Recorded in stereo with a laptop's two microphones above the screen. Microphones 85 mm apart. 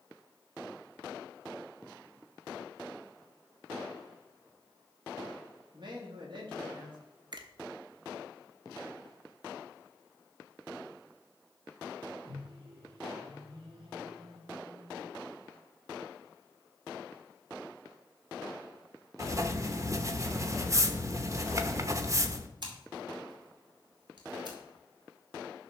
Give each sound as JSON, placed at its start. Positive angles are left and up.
{"t": 5.7, "sound": "a man speaking", "side_deg": -55, "distance_m": 1.8}
{"t": 7.3, "sound": "a finger snap", "side_deg": -55, "distance_m": 1.3}
{"t": 12.3, "sound": "a microwave", "side_deg": -75, "distance_m": 2.5}
{"t": 19.2, "sound": "writing", "side_deg": -35, "distance_m": 0.9}
{"t": 22.6, "sound": "scissors", "side_deg": -55, "distance_m": 2.0}